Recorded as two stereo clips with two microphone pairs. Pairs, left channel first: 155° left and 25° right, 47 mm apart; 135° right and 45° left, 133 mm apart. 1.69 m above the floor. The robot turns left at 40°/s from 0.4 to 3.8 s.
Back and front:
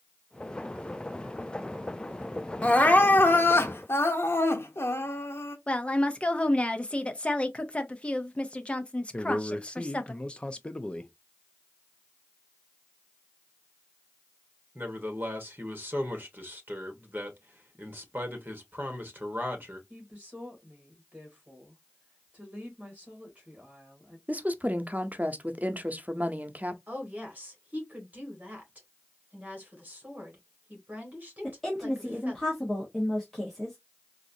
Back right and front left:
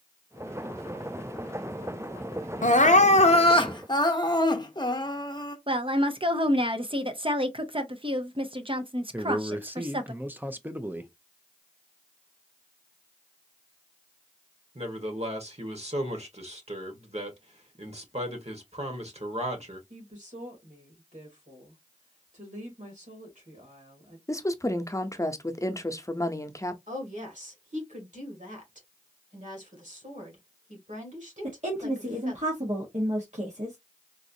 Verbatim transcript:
Well, I must go home now to see that Sally cooks up a few of Mister Johnson's crosses for supper. Most hospitably. Nevertheless, he was so much disturbed that, in spite of his promise to Roger, he besought me, therefore, to leave my solitary isle. At... This was put in contrast with interest for money and cap. Oh, yes, he could do that. And as for the sword, he brandished it. But intimacy like is impossible in most cases.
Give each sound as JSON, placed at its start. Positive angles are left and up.
{"t": 2.6, "sound": "crying", "azimuth_deg": -140, "distance_m": 0.6}
{"t": 5.7, "sound": "a woman speaking", "azimuth_deg": 95, "distance_m": 0.7}
{"t": 9.1, "sound": "a man speaking", "azimuth_deg": 115, "distance_m": 0.5}
{"t": 14.8, "sound": "a man speaking", "azimuth_deg": 20, "distance_m": 1.1}
{"t": 19.9, "sound": "a woman speaking", "azimuth_deg": 35, "distance_m": 2.0}
{"t": 24.3, "sound": "a woman speaking", "azimuth_deg": -70, "distance_m": 0.6}
{"t": 26.9, "sound": "a woman speaking", "azimuth_deg": 30, "distance_m": 1.7}
{"t": 31.4, "sound": "a woman speaking", "azimuth_deg": 75, "distance_m": 1.2}